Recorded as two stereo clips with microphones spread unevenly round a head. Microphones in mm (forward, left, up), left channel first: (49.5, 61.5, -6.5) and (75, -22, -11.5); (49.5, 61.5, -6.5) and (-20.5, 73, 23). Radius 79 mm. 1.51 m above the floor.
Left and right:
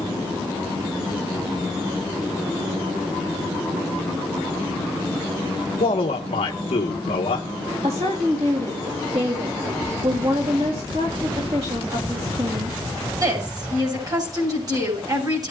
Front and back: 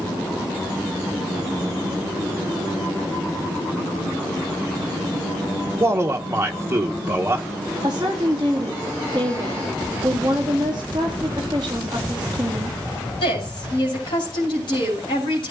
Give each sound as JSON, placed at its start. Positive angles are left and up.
{"t": 5.8, "sound": "a man speaking", "azimuth_deg": 135, "distance_m": 1.0}
{"t": 7.8, "sound": "a woman speaking", "azimuth_deg": -125, "distance_m": 3.0}
{"t": 13.2, "sound": "a woman speaking", "azimuth_deg": -30, "distance_m": 7.0}